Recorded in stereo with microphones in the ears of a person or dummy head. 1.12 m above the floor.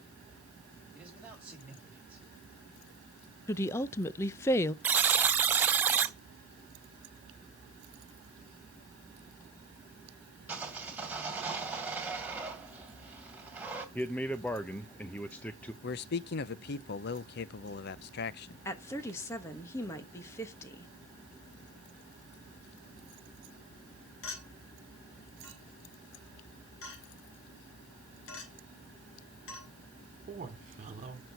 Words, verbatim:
It is without significance. Could he ultimately fail? He had made a bargain, and he would stick to it. We're speaking of a people little capable of abstraction. At thirty-seven, he might be fifty. Poor fellow.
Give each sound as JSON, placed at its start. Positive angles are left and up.
{"t": 0.9, "sound": "a man speaking", "side_deg": -5, "distance_m": 6.5}
{"t": 3.5, "sound": "a woman speaking", "side_deg": 15, "distance_m": 0.6}
{"t": 4.8, "sound": "a buzzer", "side_deg": -15, "distance_m": 0.9}
{"t": 10.5, "sound": "sawing", "side_deg": -10, "distance_m": 2.5}
{"t": 13.9, "sound": "a man speaking", "side_deg": 10, "distance_m": 0.6}
{"t": 15.8, "sound": "a man speaking", "side_deg": 55, "distance_m": 0.6}
{"t": 18.6, "sound": "a woman speaking", "side_deg": 15, "distance_m": 1.5}
{"t": 24.2, "sound": "a clink", "side_deg": 80, "distance_m": 4.0}
{"t": 30.3, "sound": "a woman speaking", "side_deg": -40, "distance_m": 3.5}